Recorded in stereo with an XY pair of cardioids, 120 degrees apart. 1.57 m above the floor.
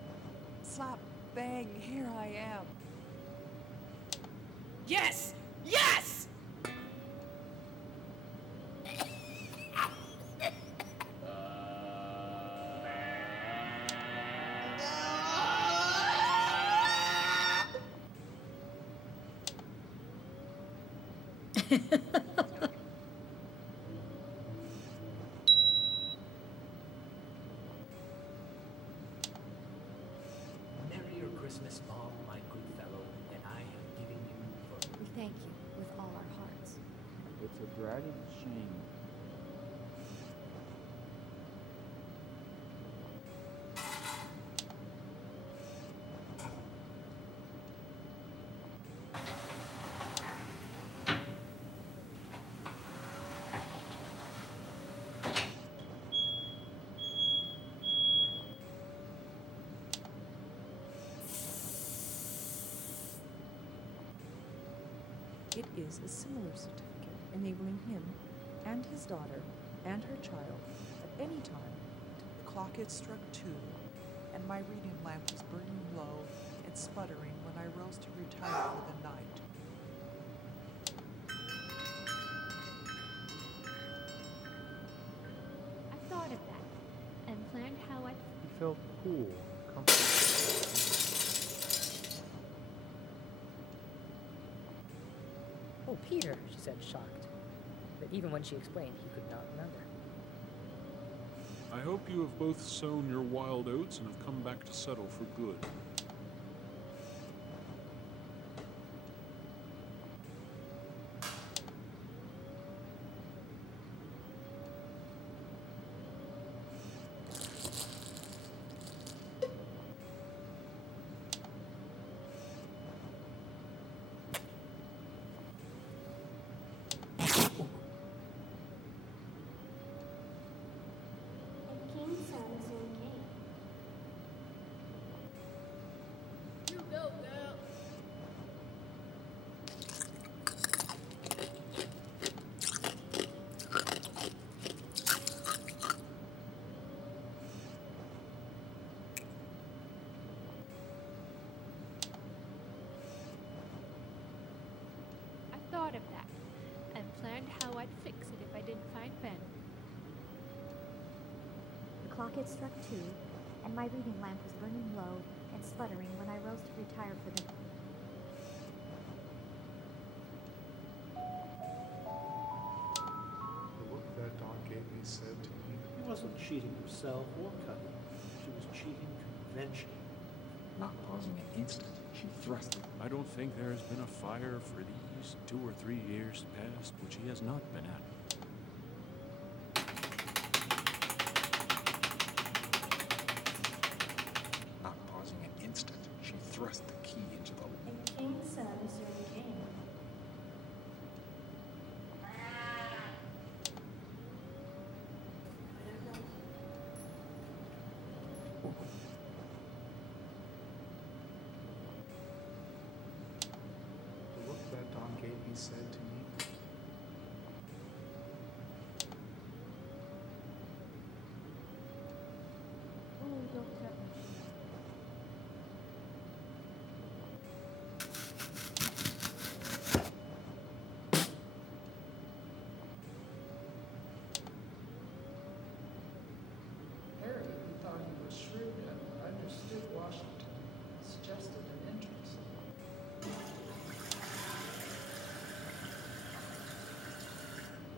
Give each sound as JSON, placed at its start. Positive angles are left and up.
{"t": 0.6, "sound": "a woman speaking", "azimuth_deg": -5, "distance_m": 0.9}
{"t": 3.0, "sound": "a thud", "azimuth_deg": -30, "distance_m": 3.0}
{"t": 4.9, "sound": "a shout", "azimuth_deg": -60, "distance_m": 1.3}
{"t": 6.6, "sound": "dishes clattering", "azimuth_deg": -30, "distance_m": 3.0}
{"t": 8.8, "sound": "a cough", "azimuth_deg": 50, "distance_m": 1.0}
{"t": 11.2, "sound": "a scream", "azimuth_deg": -35, "distance_m": 2.5}
{"t": 17.7, "sound": "a cowbell", "azimuth_deg": -60, "distance_m": 1.6}
{"t": 21.5, "sound": "a giggle", "azimuth_deg": 30, "distance_m": 1.0}
{"t": 23.8, "sound": "a whoosh", "azimuth_deg": -50, "distance_m": 5.0}
{"t": 25.5, "sound": "a chime", "azimuth_deg": -40, "distance_m": 0.5}
{"t": 30.7, "sound": "a man speaking", "azimuth_deg": -20, "distance_m": 8.0}
{"t": 35.0, "sound": "a woman speaking", "azimuth_deg": -65, "distance_m": 2.0}
{"t": 37.4, "sound": "a man speaking", "azimuth_deg": -50, "distance_m": 0.8}
{"t": 43.8, "sound": "dishes clattering", "azimuth_deg": 15, "distance_m": 4.5}
{"t": 46.4, "sound": "breathing", "azimuth_deg": 35, "distance_m": 7.5}
{"t": 49.1, "sound": "a sliding door", "azimuth_deg": 5, "distance_m": 0.9}
{"t": 55.8, "sound": "a fire alarm", "azimuth_deg": -35, "distance_m": 6.5}
{"t": 61.2, "sound": "a hiss", "azimuth_deg": 45, "distance_m": 2.5}
{"t": 65.5, "sound": "a woman speaking", "azimuth_deg": -10, "distance_m": 1.5}
{"t": 72.4, "sound": "a woman speaking", "azimuth_deg": -30, "distance_m": 1.3}
{"t": 78.4, "sound": "a shout", "azimuth_deg": -45, "distance_m": 9.0}
{"t": 81.3, "sound": "a doorbell", "azimuth_deg": -25, "distance_m": 5.5}
{"t": 85.9, "sound": "a woman speaking", "azimuth_deg": -10, "distance_m": 1.7}
{"t": 88.4, "sound": "a man speaking", "azimuth_deg": -50, "distance_m": 0.6}
{"t": 89.9, "sound": "breaking glass", "azimuth_deg": 25, "distance_m": 3.0}
{"t": 95.9, "sound": "a man speaking", "azimuth_deg": 60, "distance_m": 1.0}
{"t": 101.7, "sound": "a man speaking", "azimuth_deg": -45, "distance_m": 0.6}
{"t": 105.6, "sound": "a thud", "azimuth_deg": 10, "distance_m": 4.0}
{"t": 111.2, "sound": "a clap", "azimuth_deg": -65, "distance_m": 7.0}
{"t": 117.3, "sound": "crumpling", "azimuth_deg": -40, "distance_m": 8.5}
{"t": 119.4, "sound": "a cowbell", "azimuth_deg": 25, "distance_m": 0.8}
{"t": 124.3, "sound": "tearing paper", "azimuth_deg": -10, "distance_m": 1.0}
{"t": 127.6, "sound": "breathing", "azimuth_deg": 5, "distance_m": 1.8}
{"t": 131.7, "sound": "a woman speaking", "azimuth_deg": -55, "distance_m": 4.5}
{"t": 136.7, "sound": "a child speaking", "azimuth_deg": 35, "distance_m": 4.5}
{"t": 139.7, "sound": "chewing", "azimuth_deg": 60, "distance_m": 0.9}
{"t": 145.1, "sound": "a camera shutter", "azimuth_deg": 5, "distance_m": 4.0}
{"t": 149.2, "sound": "a finger snap", "azimuth_deg": 55, "distance_m": 1.0}
{"t": 155.5, "sound": "a woman speaking", "azimuth_deg": -25, "distance_m": 1.0}
{"t": 162.0, "sound": "a woman speaking", "azimuth_deg": -15, "distance_m": 1.1}
{"t": 171.2, "sound": "an alarm", "azimuth_deg": -30, "distance_m": 7.0}
{"t": 173.8, "sound": "a man speaking", "azimuth_deg": -50, "distance_m": 4.5}
{"t": 176.0, "sound": "a man speaking", "azimuth_deg": -15, "distance_m": 4.5}
{"t": 180.8, "sound": "a man speaking", "azimuth_deg": 40, "distance_m": 1.9}
{"t": 183.0, "sound": "a man speaking", "azimuth_deg": 45, "distance_m": 0.7}
{"t": 189.8, "sound": "typing on a keyboard", "azimuth_deg": -10, "distance_m": 0.8}
{"t": 194.8, "sound": "a man speaking", "azimuth_deg": 60, "distance_m": 1.9}
{"t": 197.9, "sound": "a woman speaking", "azimuth_deg": -45, "distance_m": 7.0}
{"t": 202.2, "sound": "a cat meowing", "azimuth_deg": -60, "distance_m": 7.5}
{"t": 205.4, "sound": "a child speaking", "azimuth_deg": 5, "distance_m": 3.5}
{"t": 208.6, "sound": "breathing", "azimuth_deg": -55, "distance_m": 3.0}
{"t": 214.3, "sound": "a man speaking", "azimuth_deg": -15, "distance_m": 6.0}
{"t": 216.3, "sound": "dripping", "azimuth_deg": 35, "distance_m": 2.0}
{"t": 223.2, "sound": "a woman speaking", "azimuth_deg": 40, "distance_m": 2.5}
{"t": 228.0, "sound": "chopping", "azimuth_deg": 10, "distance_m": 0.7}
{"t": 231.1, "sound": "a snare drum", "azimuth_deg": 30, "distance_m": 0.6}
{"t": 237.2, "sound": "a woman speaking", "azimuth_deg": -65, "distance_m": 8.5}
{"t": 243.2, "sound": "a toilet flushing", "azimuth_deg": -50, "distance_m": 9.0}